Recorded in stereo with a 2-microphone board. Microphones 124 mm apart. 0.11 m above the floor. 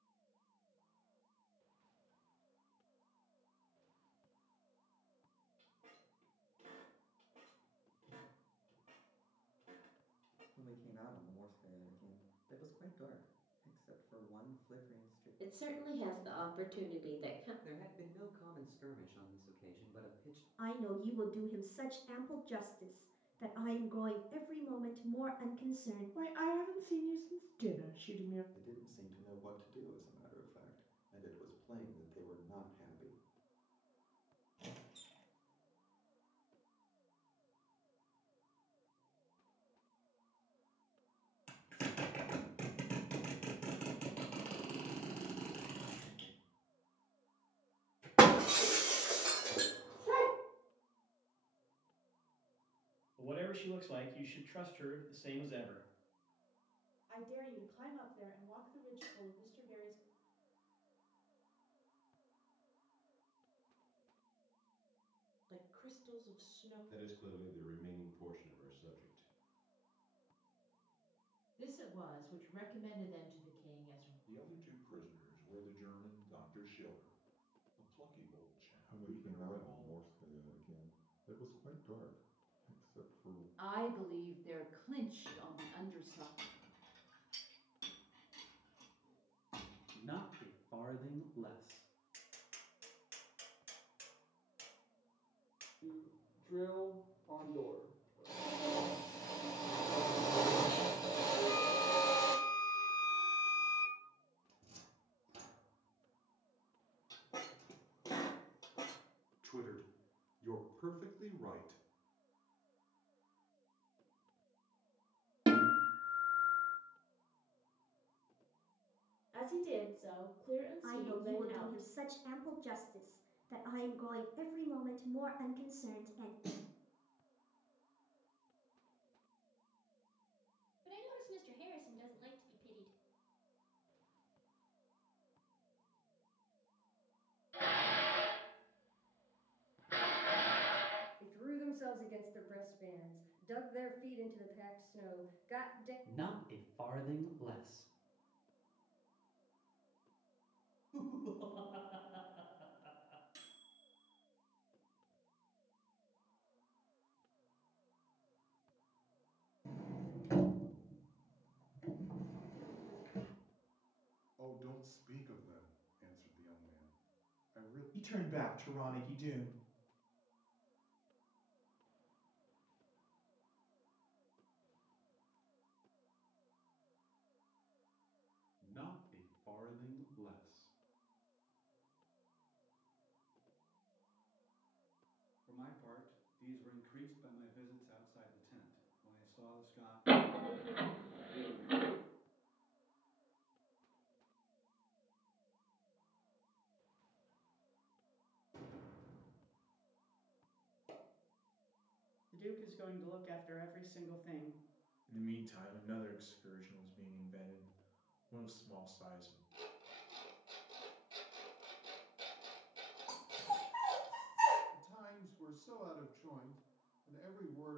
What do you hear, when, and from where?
5.6 s a squeak: 60° right (ahead or behind), 1.1 m
10.6 s a man speaking: 25° left (ahead or behind), 1.5 m
15.4 s a woman speaking: 40° right (ahead or behind), 1.3 m
17.6 s a man speaking: 15° right (ahead or behind), 1.4 m
20.6 s a woman speaking: 10° left (ahead or behind), 1.1 m
26.1 s a woman speaking: 15° left (ahead or behind), 1.1 m
28.5 s a man speaking: 50° left (ahead or behind), 2.5 m
34.6 s a squeak: centre (ahead or behind), 0.6 m
41.5 s a zipper: 5° left (ahead or behind), 1.8 m
48.2 s breaking glass: 10° right (ahead or behind), 1.1 m
53.2 s a man speaking: 10° left (ahead or behind), 1.7 m
57.1 s a woman speaking: 35° right (ahead or behind), 1.8 m
59.0 s dishes clattering: 55° left (ahead or behind), 1.6 m
65.5 s a woman speaking: 30° right (ahead or behind), 1.3 m
66.9 s a man speaking: 25° right (ahead or behind), 2.0 m
71.6 s a woman speaking: 45° left (ahead or behind), 2.5 m
74.3 s a man speaking: 35° left (ahead or behind), 1.7 m
78.9 s a man speaking: 55° left (ahead or behind), 2.0 m
83.6 s a woman speaking: 10° right (ahead or behind), 1.1 m
85.2 s a clink: 25° left (ahead or behind), 1.9 m
89.9 s a man speaking: 25° left (ahead or behind), 1.2 m
91.7 s tapping: 15° right (ahead or behind), 2.0 m
95.8 s a drill: 30° left (ahead or behind), 1.3 m
101.3 s a flute: 30° left (ahead or behind), 0.6 m
104.5 s a cupboard door: 50° right (ahead or behind), 1.1 m
107.1 s a squeak: 30° left (ahead or behind), 0.5 m
109.4 s a man speaking: 15° right (ahead or behind), 1.3 m
115.5 s a guitar: 35° right (ahead or behind), 1.1 m
119.3 s a woman speaking: 5° left (ahead or behind), 1.7 m
120.8 s a woman speaking: 20° right (ahead or behind), 1.1 m
126.4 s a snare drum: centre (ahead or behind), 1.4 m
130.8 s a woman speaking: 40° right (ahead or behind), 1.9 m
137.5 s dishes clattering: 20° left (ahead or behind), 0.8 m
141.2 s a woman speaking: 15° right (ahead or behind), 1.5 m
146.1 s a man speaking: centre (ahead or behind), 2 m
150.9 s laughter: centre (ahead or behind), 2.5 m
153.3 s a microwave: 25° right (ahead or behind), 1.7 m
159.7 s a sliding door: 25° left (ahead or behind), 0.7 m
164.4 s a man speaking: 25° right (ahead or behind), 1.3 m
167.9 s a man speaking: 20° left (ahead or behind), 2 m
178.6 s a man speaking: 20° left (ahead or behind), 1.2 m
185.5 s a man speaking: 20° left (ahead or behind), 1.6 m
190.1 s a door slam: 10° right (ahead or behind), 1.0 m
198.5 s an explosion: 25° left (ahead or behind), 2.5 m
200.9 s a pop: 65° left (ahead or behind), 1.6 m
202.3 s a man speaking: 10° left (ahead or behind), 1.3 m
205.1 s a man speaking: centre (ahead or behind), 1.2 m
209.5 s an alarm clock: 40° right (ahead or behind), 1.3 m
213.1 s a dog barking: 20° left (ahead or behind), 1.8 m
214.7 s a man speaking: 20° left (ahead or behind), 1.5 m